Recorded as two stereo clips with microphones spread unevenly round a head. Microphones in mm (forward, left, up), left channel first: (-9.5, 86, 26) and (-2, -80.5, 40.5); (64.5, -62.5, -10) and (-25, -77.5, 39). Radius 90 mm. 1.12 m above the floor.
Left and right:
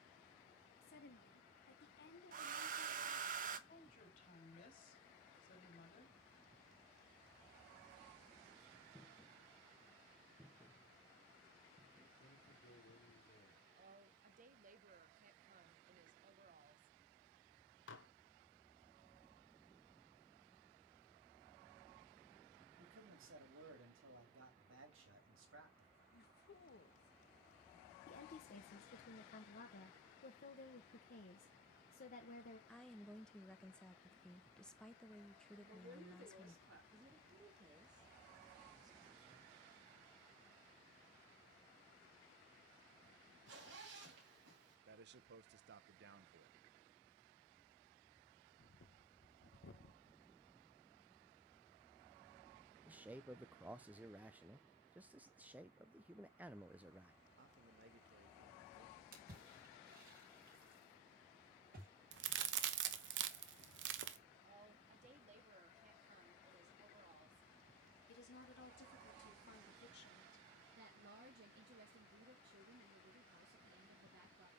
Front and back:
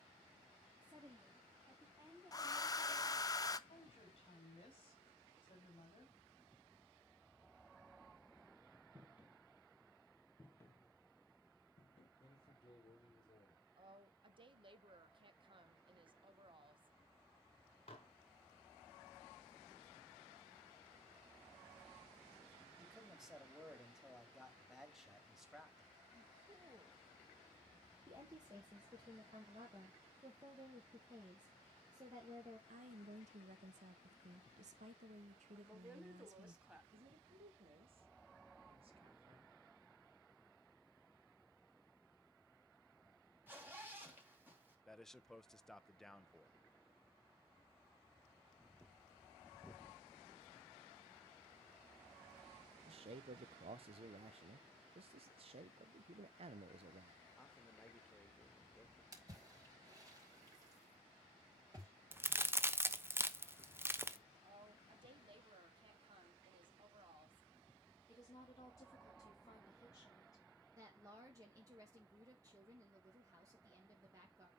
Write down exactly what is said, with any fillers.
Suddenly, at the end of the night, hold your tongue, miss, said her mother. Oh, a day laborer can't come in his overalls. You couldn't have said a word until I got the bag shut and strapped it. The empty spaces between the candelabra were filled in with bouquets, so that whether I am going to be reconciled with you, despite the way you treated me in the last one. Is it a good place? That is supposed to stop the downpour. The shape of the cross is irrational, just as the shape of the human animal is irrational. Often the migratory Oh, a day laborer can't come in his overalls. It is not at all difficult to find a fiction. That large and interesting brood of children in the little house at the end of the back garden.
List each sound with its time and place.
0.8 s a woman speaking: 125° left, 1.5 m; by 3.3 s 105° left, 2.5 m
2.3 s a hair dryer: 45° right, 0.8 m
3.7 s a woman speaking: 45° left, 4 m
8.9 s footsteps: 175° right, 1.5 m; by 12.1 s 30° right, 1.4 m
12.2 s a man speaking: 65° left, 3 m
13.8 s a woman speaking: 125° right, 1.2 m
17.9 s dishes clattering: 70° left, 1.1 m
22.8 s a man speaking: 85° right, 2.5 m
26.1 s a woman speaking: 120° left, 1.0 m
28.1 s a woman speaking: 115° left, 1.3 m
32.7 s a woman speaking: 175° left, 1.1 m
35.5 s a woman speaking: 90° right, 3 m
36.9 s a woman speaking: 155° right, 1.8 m
43.5 s a zipper: 110° right, 3 m
44.9 s a man speaking: 65° right, 0.7 m
48.6 s breathing: 90° left, 0.9 m
52.9 s a man speaking: 170° right, 0.5 m
57.4 s a man speaking: 65° right, 1.7 m
59.1 s a splash: 125° right, 3.5 m
62.1 s a crack: 100° right, 0.9 m
64.4 s a woman speaking: 140° right, 3 m
68.1 s a woman speaking: 70° left, 2 m
70.8 s a woman speaking: 110° right, 2 m